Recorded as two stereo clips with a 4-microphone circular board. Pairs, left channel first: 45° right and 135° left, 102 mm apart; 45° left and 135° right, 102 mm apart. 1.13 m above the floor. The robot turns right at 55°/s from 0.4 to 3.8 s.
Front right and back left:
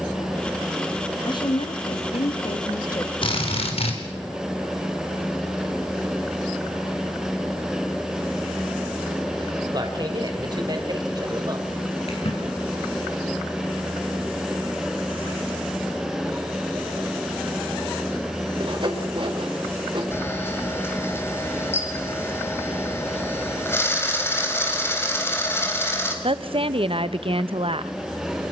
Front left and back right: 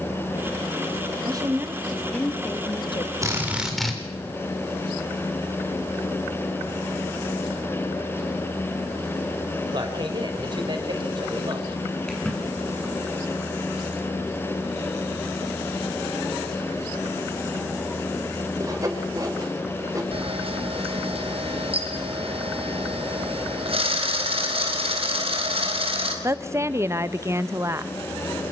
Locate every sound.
1.2 s a woman speaking: 90° right, 1.7 m; by 3.1 s 15° left, 1.7 m
3.2 s a drill: 75° right, 4 m; by 4.0 s 45° right, 4 m
9.7 s a man speaking: straight behind, 4 m
12.1 s a splash: 40° right, 8 m
18.6 s sawing: 170° left, 4.5 m
20.1 s a camera shutter: 110° right, 4 m
26.2 s a woman speaking: 160° left, 0.8 m